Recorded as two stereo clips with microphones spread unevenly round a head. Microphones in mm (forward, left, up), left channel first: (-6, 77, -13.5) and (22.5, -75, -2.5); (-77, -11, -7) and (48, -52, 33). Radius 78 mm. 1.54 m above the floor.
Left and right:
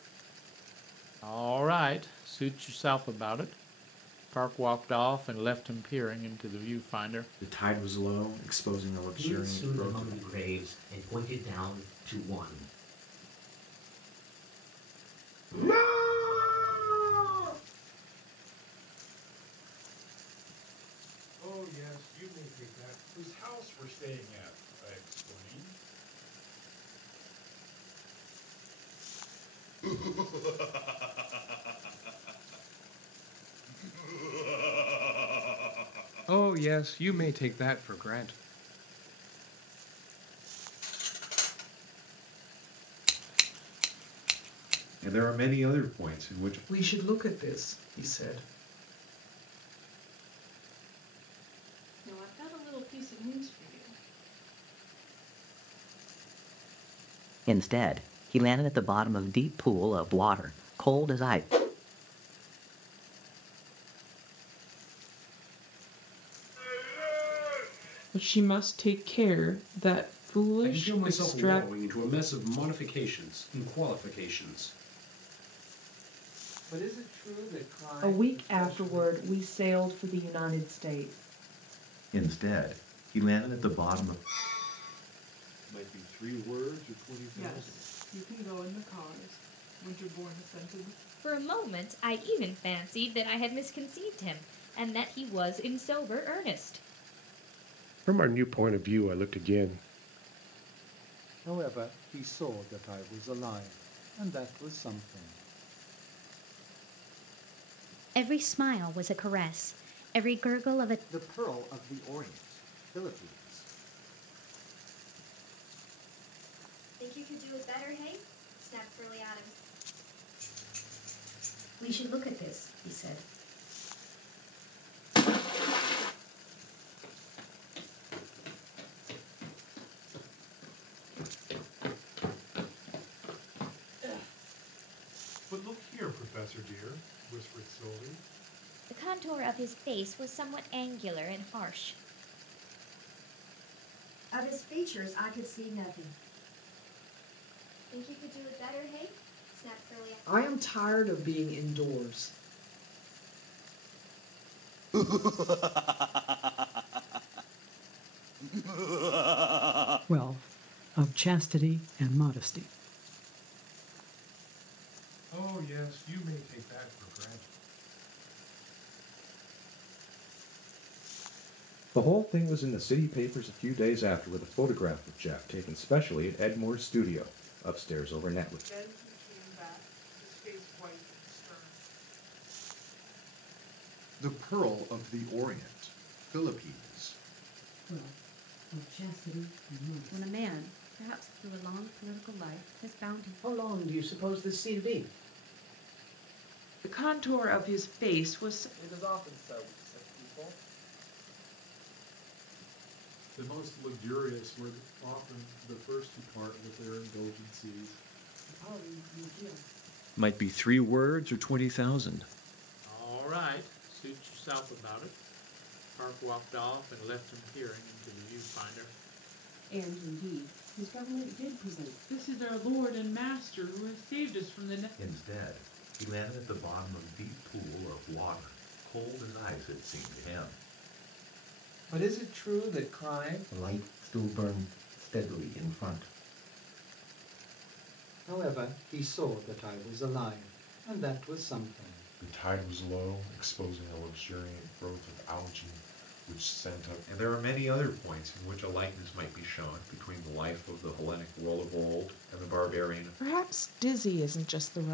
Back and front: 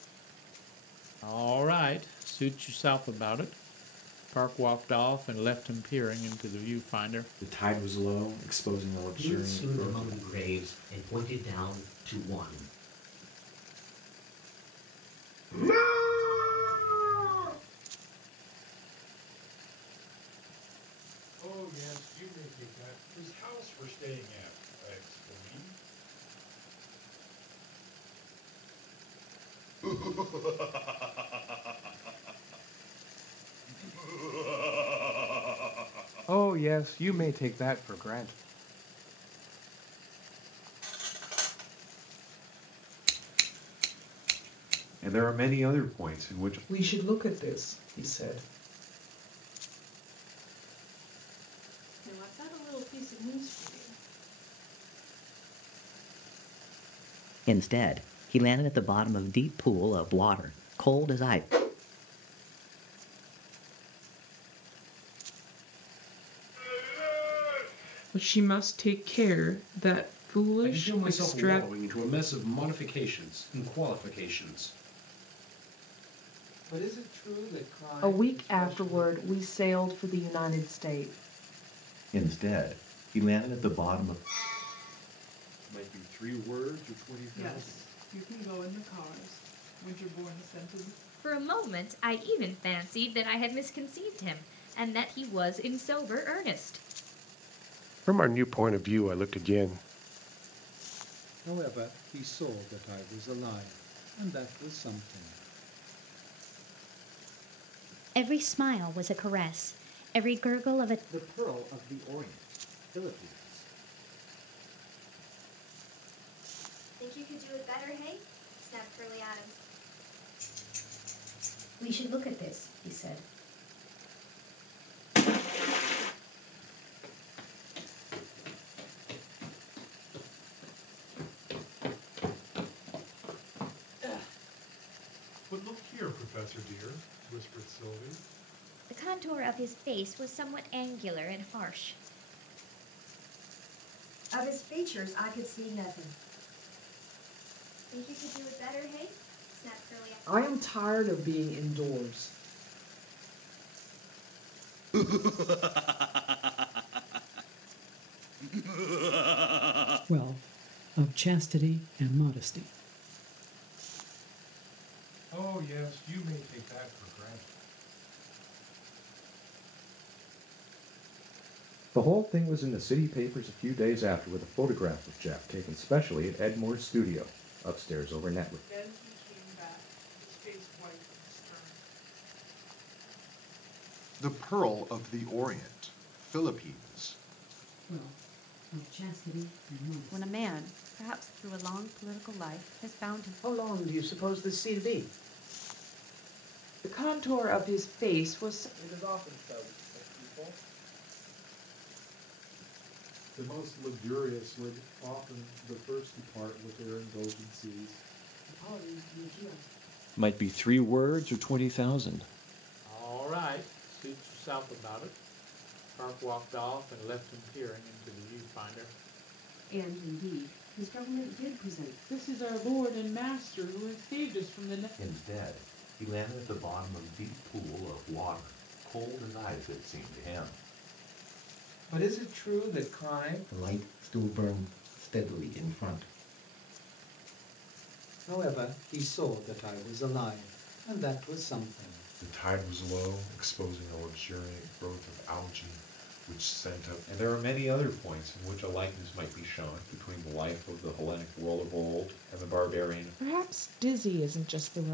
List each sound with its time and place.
1.2 s a man speaking: 170° right, 0.7 m
7.4 s a man speaking: 120° left, 1.7 m
9.2 s a man speaking: 160° right, 6 m
15.5 s a scream: 165° left, 9.5 m
21.4 s a man speaking: 170° right, 7 m
23.1 s a man speaking: 170° right, 9 m
29.8 s laughter: 80° left, 3 m
36.3 s a man speaking: 80° left, 0.8 m
40.8 s cutlery clinking: 60° left, 3.5 m
43.1 s scissors: 5° left, 0.9 m
45.0 s a man speaking: 95° right, 1.6 m
46.7 s a woman speaking: 105° left, 3 m
52.0 s a woman speaking: 165° right, 3 m
57.5 s a man speaking: 165° right, 0.6 m
61.5 s a whoosh: 155° left, 2 m
66.6 s singing: straight behind, 2.5 m
68.1 s a woman speaking: 160° left, 1.0 m
70.6 s a man speaking: 130° left, 4 m
76.7 s a man speaking: 160° right, 5 m
78.0 s a woman speaking: 135° right, 1.9 m
82.1 s a man speaking: 110° left, 1.5 m
84.2 s a squeak: 125° left, 2.5 m
85.7 s a man speaking: 155° left, 7 m
87.3 s a woman speaking: straight behind, 7.5 m
91.2 s a woman speaking: 155° left, 1.3 m
98.1 s a man speaking: 100° right, 0.5 m
101.5 s a man speaking: 5° right, 1.3 m
108.2 s a woman speaking: 40° right, 0.6 m
111.1 s a man speaking: 35° left, 1.5 m
117.0 s a woman speaking: 150° left, 6.5 m
120.4 s keys jangling: 175° right, 5.5 m
121.8 s a woman speaking: 120° left, 4 m
125.2 s a splash: 135° left, 1.0 m
127.0 s footsteps: 150° left, 6 m; by 133.8 s 70° left, 2.5 m
134.0 s a gasp: 140° right, 3 m
135.5 s a man speaking: 175° right, 5 m
138.9 s a woman speaking: 30° right, 1.2 m
144.3 s a woman speaking: 150° left, 7 m
147.9 s a woman speaking: 160° left, 5 m
150.3 s a woman speaking: 65° left, 2.5 m
154.9 s laughter: 10° right, 0.7 m
160.1 s a man speaking: straight ahead, 0.5 m
165.3 s a man speaking: 125° left, 5 m
171.9 s a man speaking: 50° left, 1.0 m
178.7 s a woman speaking: 170° right, 8 m
184.2 s a man speaking: 110° right, 1.4 m
187.9 s a man speaking: 145° left, 4.5 m
190.1 s a woman speaking: 110° right, 1.7 m
193.4 s a man speaking: 140° right, 2.5 m
196.8 s a woman speaking: 90° left, 1.5 m
198.8 s a woman speaking: 40° left, 2.5 m
203.4 s a man speaking: 85° left, 2.5 m
208.5 s a man speaking: 155° right, 4.5 m
210.2 s a man speaking: 115° left, 0.6 m
212.8 s a man speaking: 90° left, 1.9 m
219.7 s a woman speaking: 160° left, 7 m
222.1 s a woman speaking: 95° left, 1.5 m
225.0 s a man speaking: 105° left, 4 m
231.9 s a man speaking: 170° right, 4.5 m
233.5 s a man speaking: 175° left, 3.5 m
238.3 s a man speaking: 160° right, 3 m
242.2 s a man speaking: 155° left, 4 m
247.1 s a man speaking: 110° left, 3.5 m
253.2 s a woman speaking: 35° left, 0.7 m